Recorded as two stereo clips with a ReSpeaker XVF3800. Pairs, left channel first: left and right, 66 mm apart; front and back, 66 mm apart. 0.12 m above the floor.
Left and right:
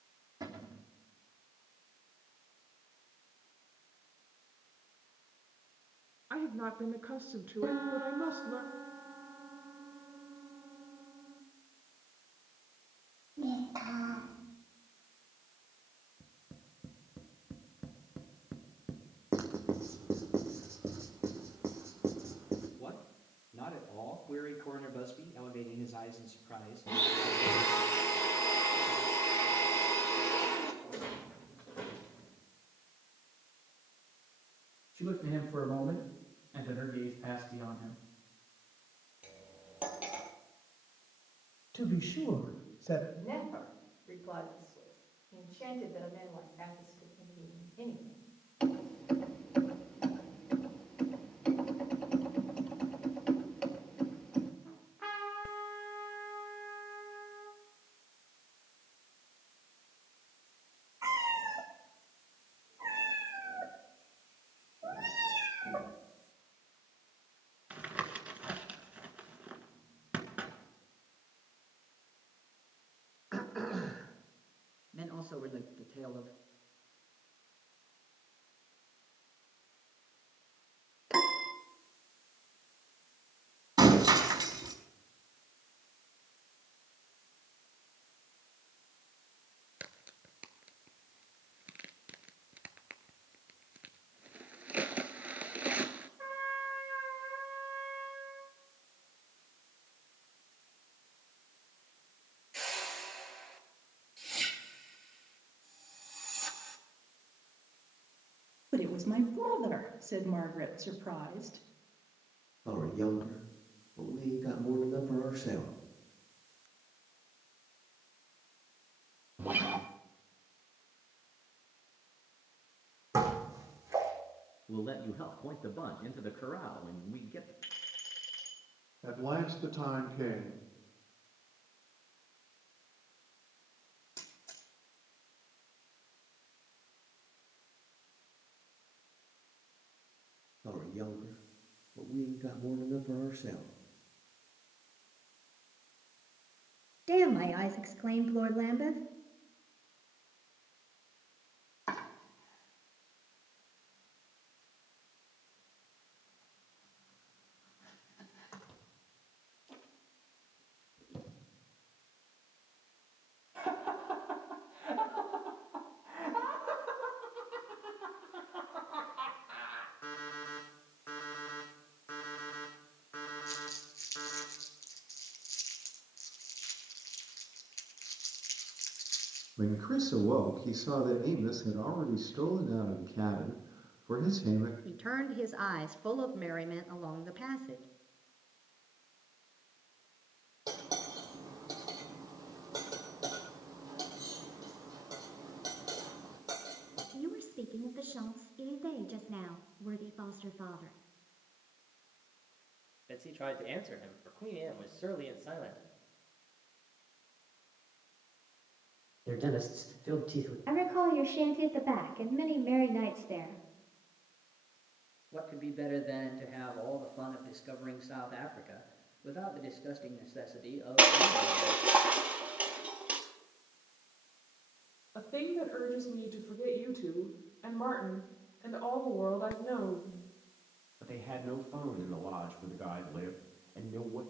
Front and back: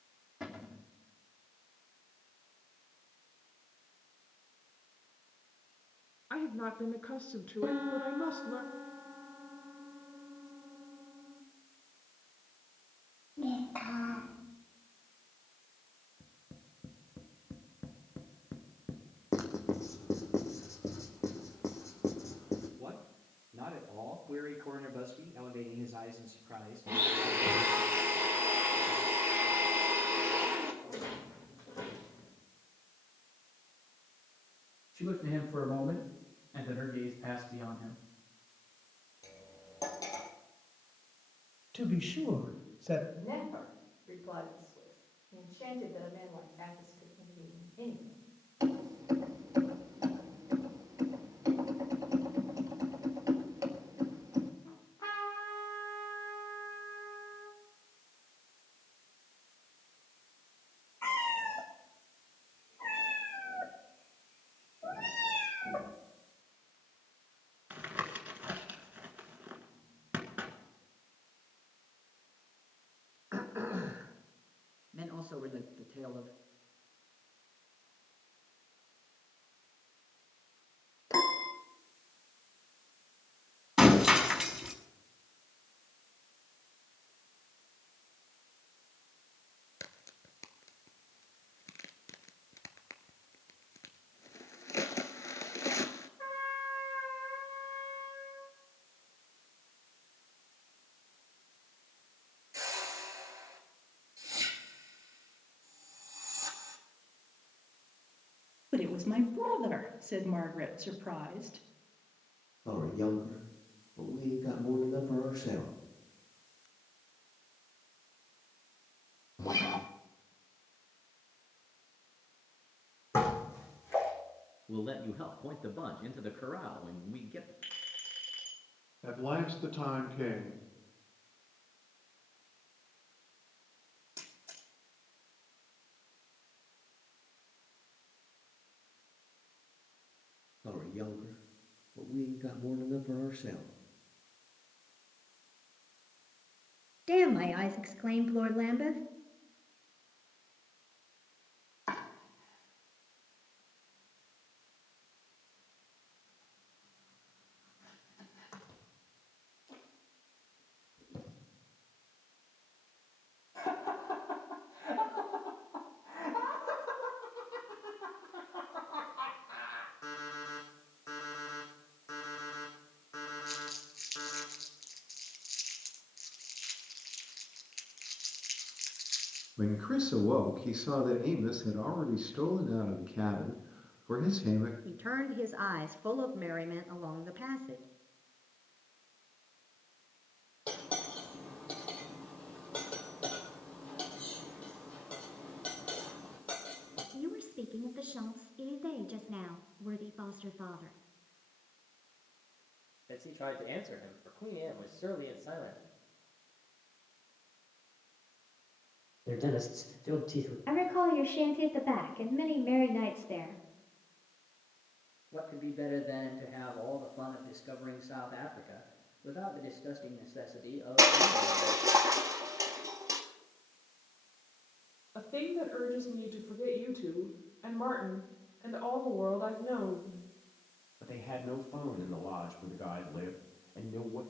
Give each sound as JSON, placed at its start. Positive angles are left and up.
{"t": 0.4, "sound": "a cupboard door", "azimuth_deg": -95, "distance_m": 3.5}
{"t": 6.3, "sound": "a woman speaking", "azimuth_deg": -55, "distance_m": 1.4}
{"t": 7.6, "sound": "a piano", "azimuth_deg": -120, "distance_m": 1.4}
{"t": 13.4, "sound": "a child speaking", "azimuth_deg": -70, "distance_m": 5.0}
{"t": 16.2, "sound": "tapping", "azimuth_deg": 0, "distance_m": 1.2}
{"t": 19.3, "sound": "writing", "azimuth_deg": -40, "distance_m": 1.9}
{"t": 22.8, "sound": "a man speaking", "azimuth_deg": 145, "distance_m": 2.5}
{"t": 26.9, "sound": "a blender", "azimuth_deg": 130, "distance_m": 2.5}
{"t": 30.8, "sound": "a rattle", "azimuth_deg": 20, "distance_m": 6.5}
{"t": 34.9, "sound": "a man speaking", "azimuth_deg": -20, "distance_m": 5.5}
{"t": 39.2, "sound": "cutlery clinking", "azimuth_deg": -25, "distance_m": 2.0}
{"t": 41.7, "sound": "a man speaking", "azimuth_deg": 95, "distance_m": 3.5}
{"t": 43.1, "sound": "a woman speaking", "azimuth_deg": 35, "distance_m": 8.0}
{"t": 48.6, "sound": "keys jangling", "azimuth_deg": 165, "distance_m": 1.6}
{"t": 54.6, "sound": "a trumpet", "azimuth_deg": 10, "distance_m": 4.5}
{"t": 61.0, "sound": "a cat meowing", "azimuth_deg": -55, "distance_m": 2.5}
{"t": 67.7, "sound": "tapping", "azimuth_deg": -135, "distance_m": 1.7}
{"t": 73.3, "sound": "throat clearing", "azimuth_deg": 175, "distance_m": 1.8}
{"t": 74.9, "sound": "a man speaking", "azimuth_deg": -135, "distance_m": 2.0}
{"t": 81.1, "sound": "a piano", "azimuth_deg": -5, "distance_m": 1.2}
{"t": 83.8, "sound": "breaking glass", "azimuth_deg": -95, "distance_m": 5.0}
{"t": 89.8, "sound": "a crack", "azimuth_deg": -25, "distance_m": 0.7}
{"t": 96.2, "sound": "a trumpet", "azimuth_deg": -30, "distance_m": 7.0}
{"t": 102.5, "sound": "a whoosh", "azimuth_deg": 175, "distance_m": 1.6}
{"t": 108.7, "sound": "a woman speaking", "azimuth_deg": -110, "distance_m": 2.5}
{"t": 112.7, "sound": "a man speaking", "azimuth_deg": 0, "distance_m": 6.5}
{"t": 119.4, "sound": "a guitar", "azimuth_deg": -30, "distance_m": 1.3}
{"t": 123.1, "sound": "dishes clattering", "azimuth_deg": -50, "distance_m": 5.5}
{"t": 124.7, "sound": "a man speaking", "azimuth_deg": 65, "distance_m": 1.4}
{"t": 127.6, "sound": "a clink", "azimuth_deg": 60, "distance_m": 4.0}
{"t": 129.0, "sound": "a man speaking", "azimuth_deg": -70, "distance_m": 4.5}
{"t": 134.2, "sound": "a camera shutter", "azimuth_deg": 130, "distance_m": 3.0}
{"t": 140.6, "sound": "a man speaking", "azimuth_deg": -65, "distance_m": 2.0}
{"t": 147.1, "sound": "a woman speaking", "azimuth_deg": -110, "distance_m": 1.7}
{"t": 151.9, "sound": "chopping", "azimuth_deg": 40, "distance_m": 5.0}
{"t": 158.7, "sound": "chewing", "azimuth_deg": 0, "distance_m": 4.0}
{"t": 163.6, "sound": "laughter", "azimuth_deg": -20, "distance_m": 4.0}
{"t": 170.0, "sound": "an alarm clock", "azimuth_deg": 35, "distance_m": 4.5}
{"t": 173.5, "sound": "crumpling", "azimuth_deg": 90, "distance_m": 2.5}
{"t": 179.6, "sound": "a man speaking", "azimuth_deg": -105, "distance_m": 4.0}
{"t": 184.8, "sound": "a woman speaking", "azimuth_deg": -150, "distance_m": 1.3}
{"t": 190.7, "sound": "cutlery clinking", "azimuth_deg": -70, "distance_m": 3.0}
{"t": 197.1, "sound": "a woman speaking", "azimuth_deg": -125, "distance_m": 1.6}
{"t": 203.1, "sound": "a man speaking", "azimuth_deg": -10, "distance_m": 3.0}
{"t": 209.3, "sound": "a man speaking", "azimuth_deg": -20, "distance_m": 5.5}
{"t": 210.7, "sound": "a woman speaking", "azimuth_deg": -50, "distance_m": 3.0}
{"t": 215.3, "sound": "a man speaking", "azimuth_deg": -5, "distance_m": 2.5}
{"t": 221.0, "sound": "crushing", "azimuth_deg": -155, "distance_m": 1.5}
{"t": 225.2, "sound": "a woman speaking", "azimuth_deg": 45, "distance_m": 4.5}
{"t": 231.0, "sound": "a man speaking", "azimuth_deg": -25, "distance_m": 4.5}